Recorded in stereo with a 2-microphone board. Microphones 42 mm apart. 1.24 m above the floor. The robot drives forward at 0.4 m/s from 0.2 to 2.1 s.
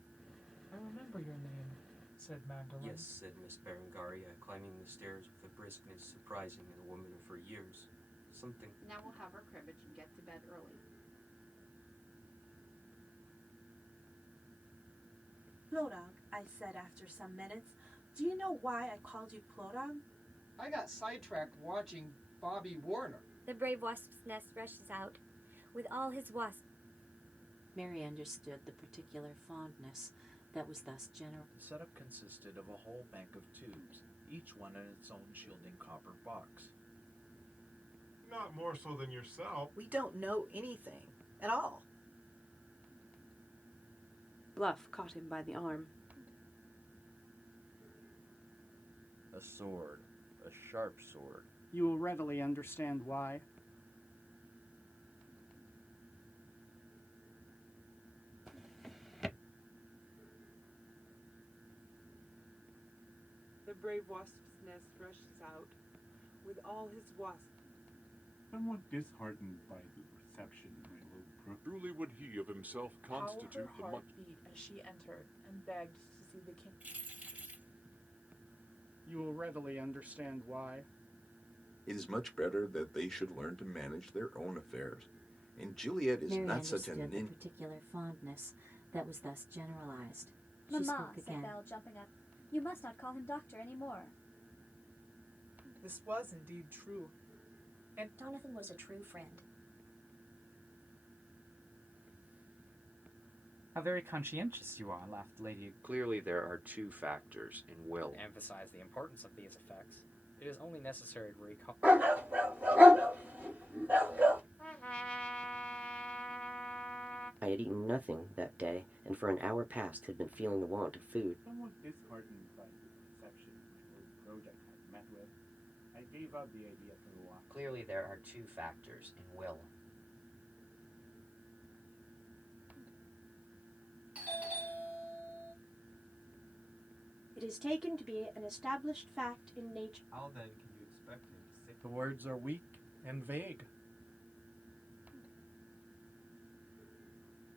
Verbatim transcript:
I remember your name, said Magdalene. Yes, said Miss Berengaria, climbing the stairs with a briskness surprising in a woman of her years. Something... Now we'll have our cribbage and get to bed early. Plodog, I said after some minutes, do you know why I called you Plodog? I got sidetracked watching Bobby Warner. The brave wasp's nest rushes out with all his wasps. Mary understood the particular fondness that was thus generated. The setup consisted of a whole bank of tubes, each one in its own shielding copper box. Not more so than yourself. We don't know anything at all. Bluff caught him by the arm. A sword. A sharp sword. You will readily understand why. The brave wasp's nest rushes out with all his wasps. Somewhat disheartened by the reception, my Lord Crook. Truly would he of himself constitute the... How her heart beat as she entered and begged to see the king. You will readily understand why. It is much better that they should learn to manage their own affairs. And Juliet is Mary not such an... Mary understood the particular fondness that was thus generalized. She Mamma, spoke said Belle, jumping up, you must not call him doctor any more. This was indeed true. And Jonathan was a true friend. How very conscientious you are, laughed Lady. Clearly there are two factors in will. To emphasize the importance of these effects, it is only necessary to recall... I had eaten nothing that day, and for an hour past had been feeling the want of food. Somewhat disheartened by the reception the project had met with, I gave up the idea for a while. Clearly there are two factors in will. It is taken to be an established fact in nature. How then can you expect me to say? The words are weak and vague.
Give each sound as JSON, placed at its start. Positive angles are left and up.
{"t": 0.7, "sound": "a woman speaking", "side_deg": 30, "distance_m": 1.0}
{"t": 2.8, "sound": "a man speaking", "side_deg": -60, "distance_m": 1.9}
{"t": 8.8, "sound": "a woman speaking", "side_deg": -30, "distance_m": 1.5}
{"t": 15.7, "sound": "a woman speaking", "side_deg": -25, "distance_m": 2.0}
{"t": 20.6, "sound": "a woman speaking", "side_deg": 0, "distance_m": 1.6}
{"t": 23.5, "sound": "a woman speaking", "side_deg": -50, "distance_m": 0.8}
{"t": 27.8, "sound": "a woman speaking", "side_deg": -10, "distance_m": 0.9}
{"t": 31.5, "sound": "a man speaking", "side_deg": -45, "distance_m": 1.3}
{"t": 38.2, "sound": "a man speaking", "side_deg": -30, "distance_m": 2.5}
{"t": 39.8, "sound": "a man speaking", "side_deg": -40, "distance_m": 1.2}
{"t": 44.6, "sound": "a woman speaking", "side_deg": 15, "distance_m": 0.7}
{"t": 49.3, "sound": "a man speaking", "side_deg": -85, "distance_m": 0.5}
{"t": 51.7, "sound": "a man speaking", "side_deg": 70, "distance_m": 0.6}
{"t": 58.5, "sound": "a drawer", "side_deg": 0, "distance_m": 0.5}
{"t": 63.7, "sound": "a woman speaking", "side_deg": -50, "distance_m": 1.8}
{"t": 68.5, "sound": "a man speaking", "side_deg": 30, "distance_m": 1.4}
{"t": 71.7, "sound": "a man speaking", "side_deg": -40, "distance_m": 0.6}
{"t": 73.1, "sound": "a woman speaking", "side_deg": 20, "distance_m": 1.3}
{"t": 76.8, "sound": "keys jangling", "side_deg": -30, "distance_m": 2.5}
{"t": 79.1, "sound": "a man speaking", "side_deg": -35, "distance_m": 0.8}
{"t": 81.9, "sound": "a man speaking", "side_deg": 10, "distance_m": 1.0}
{"t": 86.3, "sound": "a woman speaking", "side_deg": -60, "distance_m": 1.5}
{"t": 90.7, "sound": "a woman speaking", "side_deg": 60, "distance_m": 0.6}
{"t": 95.8, "sound": "a woman speaking", "side_deg": -50, "distance_m": 1.2}
{"t": 98.2, "sound": "a woman speaking", "side_deg": -60, "distance_m": 2.0}
{"t": 103.8, "sound": "a man speaking", "side_deg": -80, "distance_m": 0.7}
{"t": 105.8, "sound": "a man speaking", "side_deg": -40, "distance_m": 0.8}
{"t": 108.1, "sound": "a man speaking", "side_deg": 40, "distance_m": 0.6}
{"t": 111.8, "sound": "a dog barking", "side_deg": -35, "distance_m": 2.0}
{"t": 114.6, "sound": "a trumpet", "side_deg": 30, "distance_m": 0.8}
{"t": 117.4, "sound": "a man speaking", "side_deg": -40, "distance_m": 0.6}
{"t": 121.5, "sound": "a man speaking", "side_deg": -45, "distance_m": 1.4}
{"t": 127.5, "sound": "a man speaking", "side_deg": -40, "distance_m": 2.0}
{"t": 134.2, "sound": "a doorbell", "side_deg": -35, "distance_m": 2.0}
{"t": 137.4, "sound": "a woman speaking", "side_deg": -15, "distance_m": 0.8}
{"t": 140.1, "sound": "a man speaking", "side_deg": -30, "distance_m": 2.5}
{"t": 141.8, "sound": "a man speaking", "side_deg": -55, "distance_m": 0.7}